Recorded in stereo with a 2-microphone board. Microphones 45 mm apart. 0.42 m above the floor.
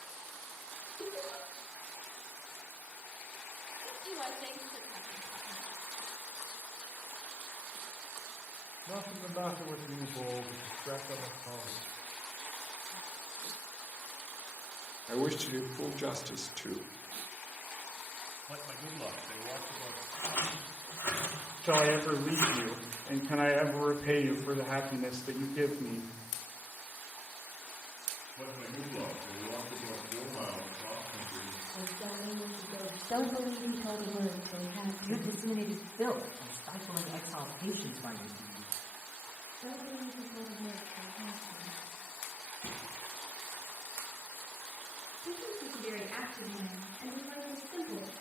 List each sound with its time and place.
1.0 s laughter: 10° left (ahead or behind), 2.5 m
3.8 s a woman speaking: 15° left (ahead or behind), 2.5 m
8.9 s a man speaking: 25° left (ahead or behind), 1.4 m
15.1 s a man speaking: 10° right (ahead or behind), 0.9 m
18.5 s a man speaking: 15° left (ahead or behind), 2.5 m
20.1 s scissors: 65° left (ahead or behind), 3.5 m
21.6 s a man speaking: 10° left (ahead or behind), 1.6 m
28.4 s a man speaking: 55° left (ahead or behind), 4.5 m
31.7 s a woman speaking: 45° left (ahead or behind), 7.5 m
33.1 s a woman speaking: 50° left (ahead or behind), 1.8 m
35.0 s a man speaking: 60° left (ahead or behind), 2.5 m
39.6 s a woman speaking: 75° left (ahead or behind), 7.5 m
42.6 s a microwave: 65° left (ahead or behind), 2 m
45.2 s a woman speaking: 25° left (ahead or behind), 3 m